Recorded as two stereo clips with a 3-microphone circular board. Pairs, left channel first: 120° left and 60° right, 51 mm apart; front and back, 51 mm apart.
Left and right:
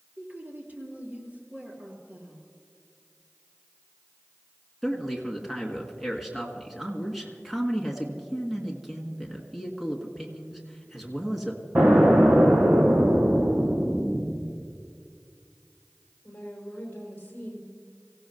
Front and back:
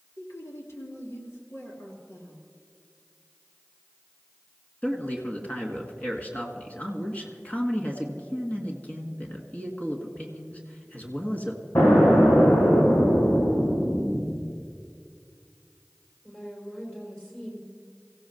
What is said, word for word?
Secret of eternal youth, where art thou? Certainly from the time of Aristophanes onwards, comedy has again and again been a vehicle of opinions as well as a... When I arrived on the scene,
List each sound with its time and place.
0.2 s a woman speaking: 5° right, 3 m
4.8 s a man speaking: 25° left, 1.8 m
11.8 s an explosion: 20° right, 3 m
16.2 s a woman speaking: 60° left, 5.5 m